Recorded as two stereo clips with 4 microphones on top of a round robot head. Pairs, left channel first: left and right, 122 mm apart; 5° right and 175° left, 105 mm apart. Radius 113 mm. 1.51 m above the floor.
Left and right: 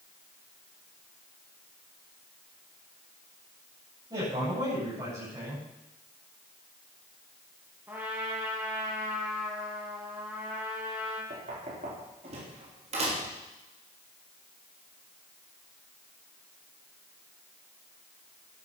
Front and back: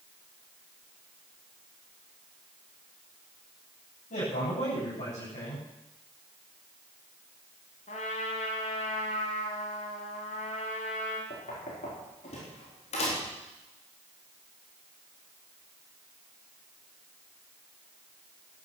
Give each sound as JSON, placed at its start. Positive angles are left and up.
{"t": 4.1, "sound": "a man speaking", "azimuth_deg": -25, "distance_m": 10.0}
{"t": 7.9, "sound": "a trumpet", "azimuth_deg": -10, "distance_m": 2.0}
{"t": 11.3, "sound": "knocking", "azimuth_deg": -45, "distance_m": 3.5}